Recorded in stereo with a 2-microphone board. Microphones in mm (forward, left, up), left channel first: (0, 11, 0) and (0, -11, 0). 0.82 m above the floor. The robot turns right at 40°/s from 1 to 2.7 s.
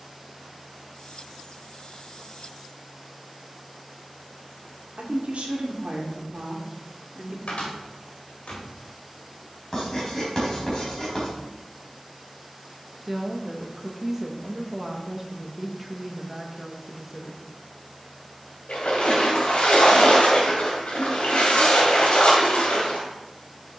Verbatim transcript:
I think you should inquire, Papa. And be Jill, the cookies and wonderful apples from the big tree in the backyard of the exhibit.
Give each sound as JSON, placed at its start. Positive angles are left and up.
{"t": 5.0, "sound": "a woman speaking", "side_deg": -80, "distance_m": 1.7}
{"t": 7.5, "sound": "a cupboard door", "side_deg": 80, "distance_m": 2.0}
{"t": 9.7, "sound": "writing", "side_deg": 25, "distance_m": 4.0}
{"t": 13.1, "sound": "a woman speaking", "side_deg": -15, "distance_m": 1.0}
{"t": 18.7, "sound": "a splash", "side_deg": 85, "distance_m": 3.0}